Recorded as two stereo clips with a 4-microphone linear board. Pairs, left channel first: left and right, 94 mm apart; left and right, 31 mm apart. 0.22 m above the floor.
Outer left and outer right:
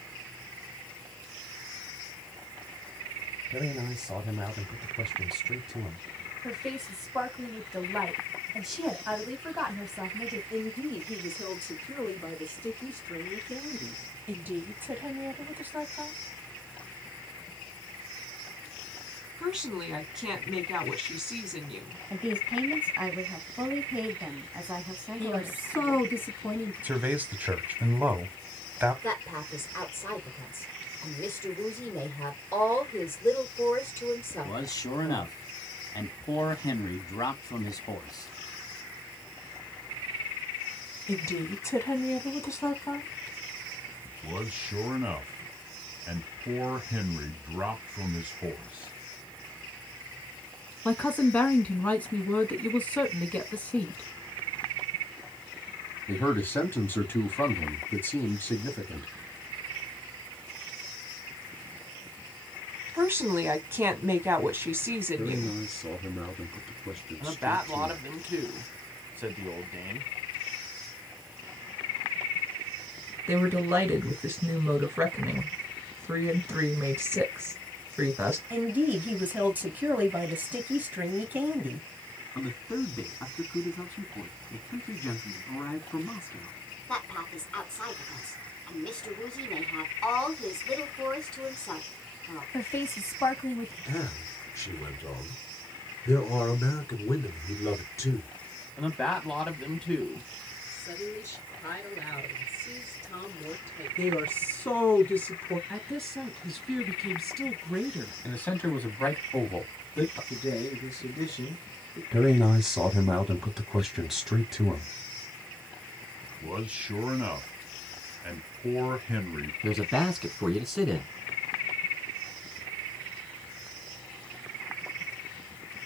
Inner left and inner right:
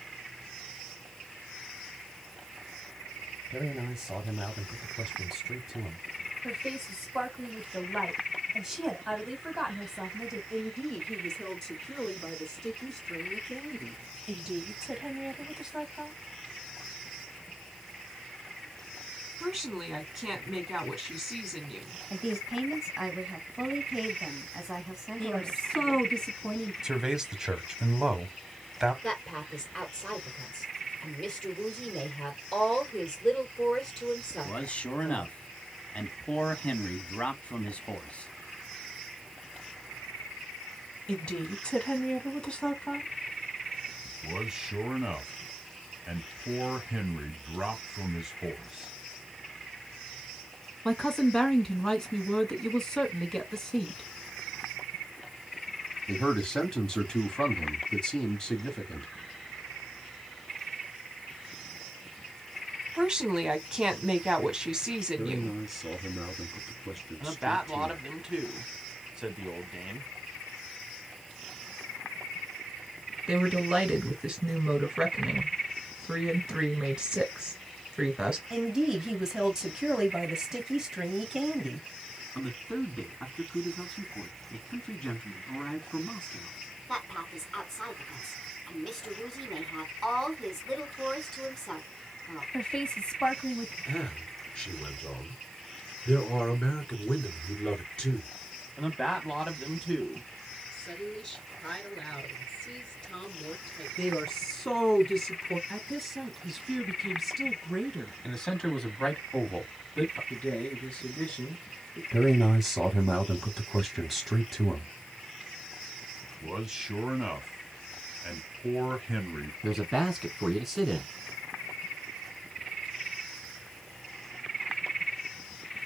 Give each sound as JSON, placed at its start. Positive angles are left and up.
{"t": 3.5, "sound": "a man speaking", "side_deg": -5, "distance_m": 1.0}
{"t": 6.4, "sound": "a woman speaking", "side_deg": -5, "distance_m": 1.5}
{"t": 10.5, "sound": "a woman speaking", "side_deg": 20, "distance_m": 2.5}
{"t": 14.3, "sound": "a woman speaking", "side_deg": -20, "distance_m": 1.4}
{"t": 19.4, "sound": "a woman speaking", "side_deg": -5, "distance_m": 2.5}
{"t": 22.1, "sound": "a woman speaking", "side_deg": -15, "distance_m": 2.0}
{"t": 25.2, "sound": "a woman speaking", "side_deg": 20, "distance_m": 2.0}
{"t": 26.8, "sound": "a man speaking", "side_deg": -20, "distance_m": 1.1}
{"t": 29.0, "sound": "a woman speaking", "side_deg": 25, "distance_m": 3.0}
{"t": 34.3, "sound": "a man speaking", "side_deg": 40, "distance_m": 1.2}
{"t": 41.1, "sound": "a woman speaking", "side_deg": 30, "distance_m": 1.5}
{"t": 44.0, "sound": "a man speaking", "side_deg": -15, "distance_m": 1.2}
{"t": 50.9, "sound": "a woman speaking", "side_deg": 15, "distance_m": 1.9}
{"t": 56.1, "sound": "a man speaking", "side_deg": 20, "distance_m": 1.6}
{"t": 62.9, "sound": "a woman speaking", "side_deg": -25, "distance_m": 1.1}
{"t": 65.2, "sound": "a man speaking", "side_deg": 0, "distance_m": 2.5}
{"t": 67.2, "sound": "a man speaking", "side_deg": -20, "distance_m": 1.2}
{"t": 73.3, "sound": "a woman speaking", "side_deg": -25, "distance_m": 2.0}
{"t": 78.5, "sound": "a woman speaking", "side_deg": -20, "distance_m": 1.7}
{"t": 82.3, "sound": "a man speaking", "side_deg": 20, "distance_m": 2.0}
{"t": 86.9, "sound": "a woman speaking", "side_deg": 10, "distance_m": 2.5}
{"t": 92.5, "sound": "a woman speaking", "side_deg": 25, "distance_m": 1.2}
{"t": 93.8, "sound": "a man speaking", "side_deg": 30, "distance_m": 3.0}
{"t": 98.8, "sound": "a man speaking", "side_deg": 10, "distance_m": 1.1}
{"t": 100.7, "sound": "a woman speaking", "side_deg": 30, "distance_m": 3.0}
{"t": 104.0, "sound": "a woman speaking", "side_deg": 15, "distance_m": 2.5}
{"t": 105.7, "sound": "a woman speaking", "side_deg": 0, "distance_m": 2.0}
{"t": 108.2, "sound": "a man speaking", "side_deg": 20, "distance_m": 1.5}
{"t": 110.3, "sound": "a man speaking", "side_deg": 30, "distance_m": 2.5}
{"t": 112.1, "sound": "a man speaking", "side_deg": -5, "distance_m": 1.3}
{"t": 116.2, "sound": "a man speaking", "side_deg": -15, "distance_m": 1.4}
{"t": 119.6, "sound": "a man speaking", "side_deg": -5, "distance_m": 2.0}